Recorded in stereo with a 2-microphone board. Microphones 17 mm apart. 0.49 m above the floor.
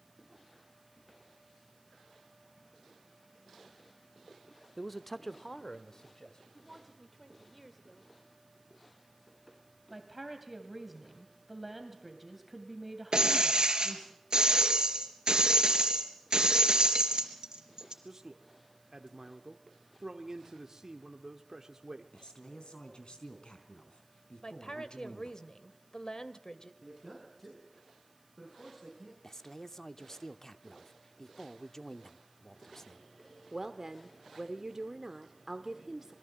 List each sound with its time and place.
4.8 s a man speaking: 15° right (ahead or behind), 0.7 m; by 6.4 s 45° left (ahead or behind), 2 m
6.5 s a woman speaking: 5° left (ahead or behind), 2.0 m
9.9 s a woman speaking: 10° right (ahead or behind), 2.5 m
13.1 s breaking glass: 55° right (ahead or behind), 3.5 m
18.1 s a man speaking: 35° right (ahead or behind), 1.4 m
22.1 s a man speaking: 80° left, 4 m
24.4 s a woman speaking: 50° left (ahead or behind), 1.6 m
26.8 s a man speaking: 15° left (ahead or behind), 7 m
29.2 s a man speaking: 25° left (ahead or behind), 0.8 m
33.5 s a woman speaking: 35° right (ahead or behind), 1.1 m